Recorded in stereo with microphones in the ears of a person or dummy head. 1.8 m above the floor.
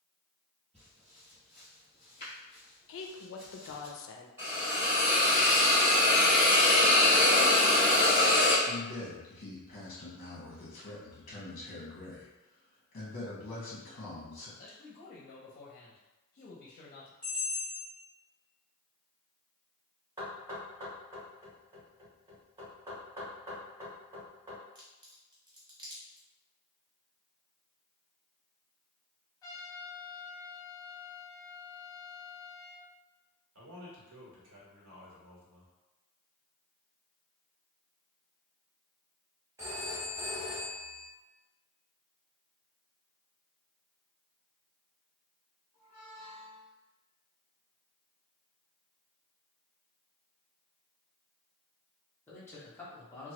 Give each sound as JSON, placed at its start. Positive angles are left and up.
{"t": 0.7, "sound": "footsteps", "side_deg": 0, "distance_m": 1.9}
{"t": 2.9, "sound": "a woman speaking", "side_deg": 70, "distance_m": 0.5}
{"t": 4.4, "sound": "a hiss", "side_deg": -15, "distance_m": 2.0}
{"t": 8.7, "sound": "a man speaking", "side_deg": 50, "distance_m": 1.2}
{"t": 14.6, "sound": "a man speaking", "side_deg": 45, "distance_m": 0.5}
{"t": 17.2, "sound": "a bell", "side_deg": -5, "distance_m": 1.6}
{"t": 20.2, "sound": "knocking", "side_deg": -15, "distance_m": 1.6}
{"t": 24.8, "sound": "a crack", "side_deg": -20, "distance_m": 0.7}
{"t": 29.4, "sound": "a trumpet", "side_deg": 20, "distance_m": 1.8}
{"t": 33.5, "sound": "a man speaking", "side_deg": -80, "distance_m": 1.2}
{"t": 39.6, "sound": "a phone ringing", "side_deg": -15, "distance_m": 1.2}
{"t": 45.7, "sound": "a squeak", "side_deg": -15, "distance_m": 0.8}
{"t": 52.3, "sound": "a man speaking", "side_deg": 10, "distance_m": 0.9}